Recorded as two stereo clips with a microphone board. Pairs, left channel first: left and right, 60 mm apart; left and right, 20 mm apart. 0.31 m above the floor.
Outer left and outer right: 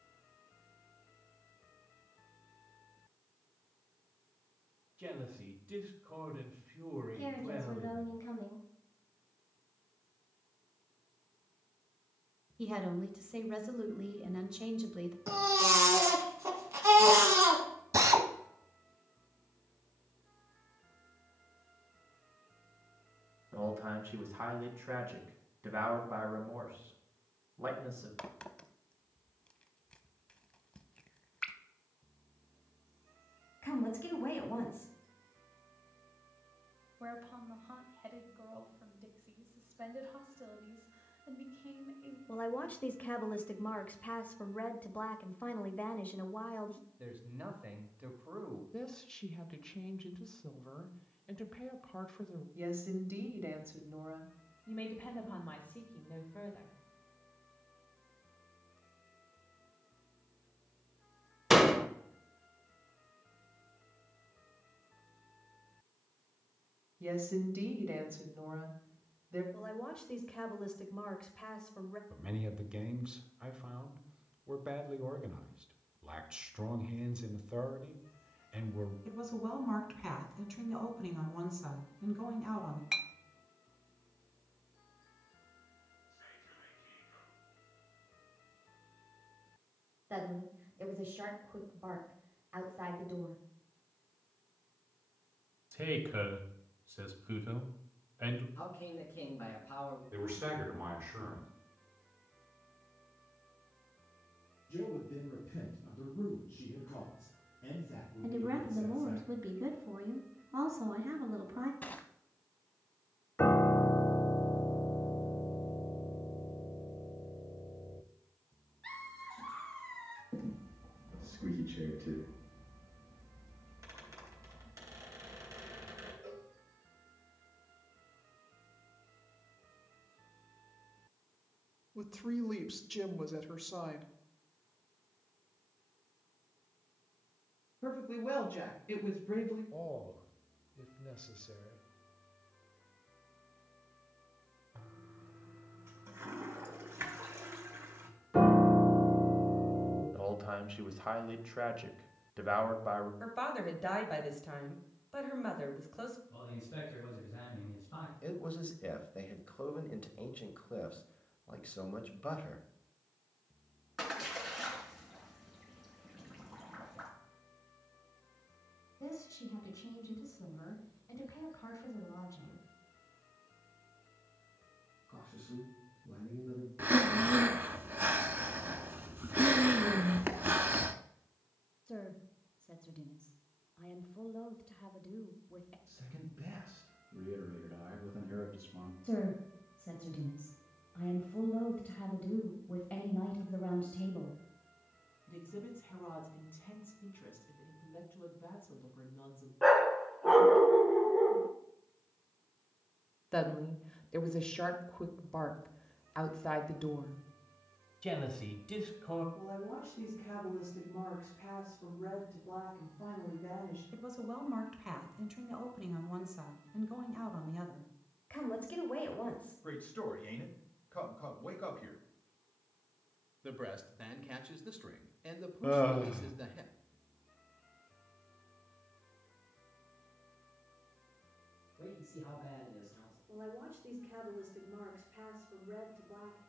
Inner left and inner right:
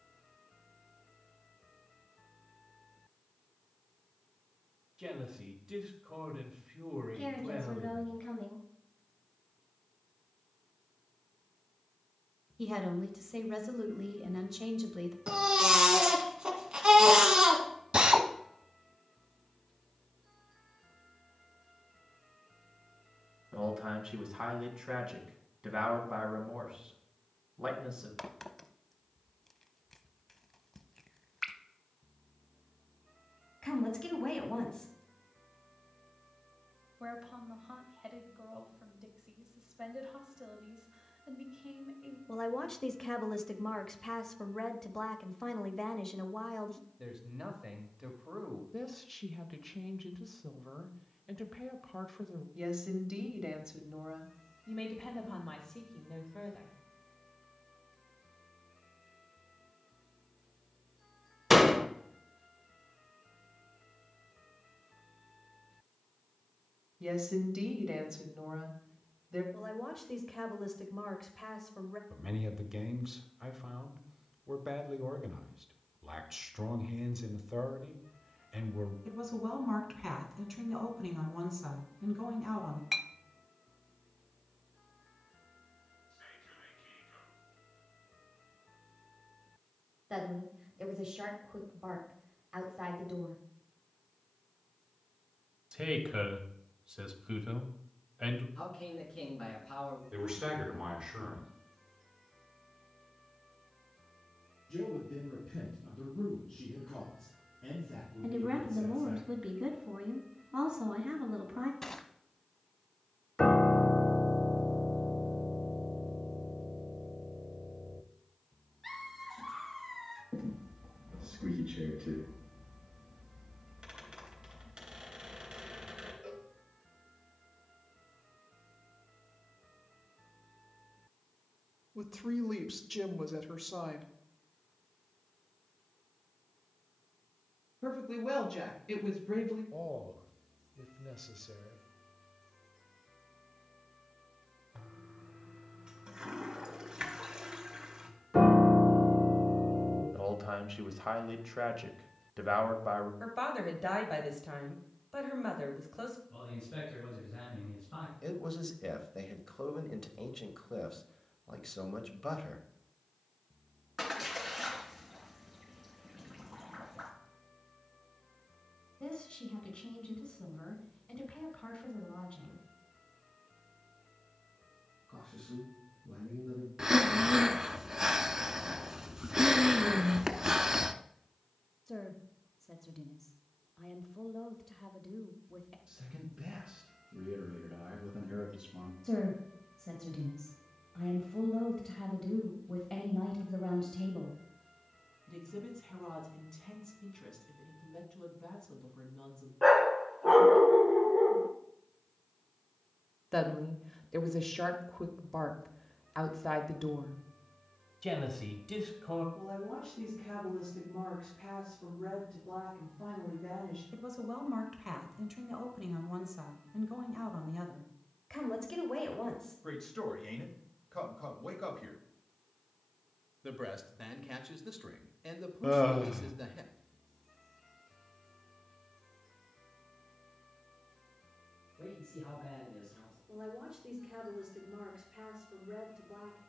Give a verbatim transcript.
Jealousy, discord, and fury Carringtons were going and coming. He had only to say resolutely and unchangeably the whole time she was highly tragic, devoured by remorse. Lightness of Come, let's get away at once. Whereupon the hot-headed girl from Dixie suspended hostilities and became a... Well, I watched these Kabbalistic marks pass from red to black and finally vanish in a wild... There's nothing to prove. This she had to change into silver and to pay a part for the... Yes, indeed, answered Nora. You may depend upon my seeking no further. Yes, indeed, answered Nora. There... Well, I watched these Kabbalistic marks pass from... But many of the gangs, I found, were badly organized, lacked strong hands in authority, and were... It was a well-marked path entering the opening on one side and going out on the... Suddenly, there was a sharp, quick bark outside the door. Take her, says Pluto, and... How came the king by a power... They were staggered at my assurance. Jill would then repent of the ruin she had caused, and Zack would and be... And a breath of the Lord's would be good for you. Also, I have a little pride... Squeaky chair, too. With three leaps, Jim was at her side. Perfectly well, Jack. It was bravely... All, if necessary. At all times she was highly tragic, devoured by... Her father had died by this time, but her mother was close... While the inspector was examining his file. It was as if they had cloven into ancient cliffs like so much butter. This she had to change into silver and to pay a part for the lodging. Cautiously, lining another... Sir, said Sir Dinas, I am full loath to have ado with... Second best, reiterated I with an air of despond. Sir, said Sir Dinas, I am full loath to have ado with any knight of the Round Table. It exhibits Herod's intense interest in the intellectual advancement of her nuns and... Suddenly, there was a sharp, quick bark outside the door. Jealousy, discord... Well, I watched these Kabbalistic marks pass from red to black and finally vanish. It was a well-marked path entering the opening on one side and going out on the other. Come, let's get away at once. Great story, ain't it? Come, come, wake up here. The breast then catches the string, and the push uh. releases the hip. Wait and see how bad it is, Counsel. Well, I watched these Kabbalistic marks pass from red to black.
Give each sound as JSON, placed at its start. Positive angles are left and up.
{"t": 5.0, "sound": "a man speaking", "side_deg": -30, "distance_m": 1.6}
{"t": 7.1, "sound": "a woman speaking", "side_deg": 70, "distance_m": 5.0}
{"t": 12.6, "sound": "a woman speaking", "side_deg": -15, "distance_m": 1.5}
{"t": 15.3, "sound": "a baby crying", "side_deg": -50, "distance_m": 2.0}
{"t": 17.9, "sound": "a drill", "side_deg": -60, "distance_m": 1.0}
{"t": 23.5, "sound": "a man speaking", "side_deg": -45, "distance_m": 2.5}
{"t": 28.2, "sound": "a crack", "side_deg": 15, "distance_m": 0.6}
{"t": 33.6, "sound": "a woman speaking", "side_deg": 40, "distance_m": 2.5}
{"t": 37.0, "sound": "a woman speaking", "side_deg": -40, "distance_m": 1.8}
{"t": 42.3, "sound": "a woman speaking", "side_deg": 25, "distance_m": 0.9}
{"t": 47.0, "sound": "a man speaking", "side_deg": -30, "distance_m": 1.4}
{"t": 48.7, "sound": "a woman speaking", "side_deg": 10, "distance_m": 0.9}
{"t": 52.5, "sound": "a woman speaking", "side_deg": -40, "distance_m": 1.3}
{"t": 54.7, "sound": "a woman speaking", "side_deg": 30, "distance_m": 1.1}
{"t": 61.5, "sound": "a door slam", "side_deg": -5, "distance_m": 0.6}
{"t": 67.0, "sound": "a woman speaking", "side_deg": -40, "distance_m": 2.0}
{"t": 69.5, "sound": "a woman speaking", "side_deg": 15, "distance_m": 1.2}
{"t": 72.1, "sound": "a man speaking", "side_deg": -15, "distance_m": 1.1}
{"t": 79.0, "sound": "a woman speaking", "side_deg": -5, "distance_m": 2.5}
{"t": 82.9, "sound": "a clink", "side_deg": -10, "distance_m": 0.6}
{"t": 86.1, "sound": "whispering", "side_deg": 60, "distance_m": 4.5}
{"t": 90.1, "sound": "a woman speaking", "side_deg": -35, "distance_m": 1.7}
{"t": 95.7, "sound": "a man speaking", "side_deg": -45, "distance_m": 1.4}
{"t": 98.5, "sound": "a man speaking", "side_deg": 35, "distance_m": 4.5}
{"t": 100.1, "sound": "a man speaking", "side_deg": -45, "distance_m": 4.0}
{"t": 104.7, "sound": "a man speaking", "side_deg": 45, "distance_m": 4.0}
{"t": 108.2, "sound": "a woman speaking", "side_deg": -60, "distance_m": 2.5}
{"t": 111.8, "sound": "crushing", "side_deg": 25, "distance_m": 0.9}
{"t": 113.4, "sound": "a piano", "side_deg": 45, "distance_m": 0.6}
{"t": 118.8, "sound": "laughter", "side_deg": 10, "distance_m": 4.0}
{"t": 120.3, "sound": "a squeak", "side_deg": -60, "distance_m": 3.5}
{"t": 126.2, "sound": "a cowbell", "side_deg": -55, "distance_m": 1.2}
{"t": 131.9, "sound": "a woman speaking", "side_deg": 0, "distance_m": 0.9}
{"t": 137.8, "sound": "a woman speaking", "side_deg": 30, "distance_m": 4.5}
{"t": 139.7, "sound": "a man speaking", "side_deg": 20, "distance_m": 1.1}
{"t": 144.8, "sound": "a toilet flushing", "side_deg": -50, "distance_m": 1.7}
{"t": 148.3, "sound": "a piano", "side_deg": 0, "distance_m": 2.5}
{"t": 150.1, "sound": "a man speaking", "side_deg": -15, "distance_m": 1.1}
{"t": 153.2, "sound": "a woman speaking", "side_deg": 5, "distance_m": 1.5}
{"t": 156.3, "sound": "a man speaking", "side_deg": 65, "distance_m": 4.0}
{"t": 158.2, "sound": "a man speaking", "side_deg": 20, "distance_m": 1.2}
{"t": 164.0, "sound": "a splash", "side_deg": -5, "distance_m": 3.5}
{"t": 169.0, "sound": "a woman speaking", "side_deg": 65, "distance_m": 2.5}
{"t": 175.1, "sound": "a man speaking", "side_deg": 25, "distance_m": 3.5}
{"t": 176.8, "sound": "breathing", "side_deg": -35, "distance_m": 0.6}
{"t": 181.9, "sound": "a woman speaking", "side_deg": 15, "distance_m": 0.9}
{"t": 185.9, "sound": "a man speaking", "side_deg": -45, "distance_m": 3.0}
{"t": 189.0, "sound": "a woman speaking", "side_deg": 20, "distance_m": 1.7}
{"t": 195.3, "sound": "a woman speaking", "side_deg": 30, "distance_m": 3.0}
{"t": 199.6, "sound": "a dog barking", "side_deg": 0, "distance_m": 1.0}
{"t": 203.3, "sound": "a woman speaking", "side_deg": 10, "distance_m": 0.9}
{"t": 208.0, "sound": "a man speaking", "side_deg": 10, "distance_m": 1.4}
{"t": 209.3, "sound": "a woman speaking", "side_deg": 45, "distance_m": 5.0}
{"t": 213.9, "sound": "a woman speaking", "side_deg": -10, "distance_m": 1.1}
{"t": 218.3, "sound": "a woman speaking", "side_deg": 25, "distance_m": 1.4}
{"t": 219.6, "sound": "a man speaking", "side_deg": 25, "distance_m": 1.9}
{"t": 223.4, "sound": "a man speaking", "side_deg": -20, "distance_m": 1.0}
{"t": 225.6, "sound": "laughter", "side_deg": 25, "distance_m": 0.9}
{"t": 231.8, "sound": "a man speaking", "side_deg": 65, "distance_m": 3.0}
{"t": 233.3, "sound": "a woman speaking", "side_deg": -45, "distance_m": 4.0}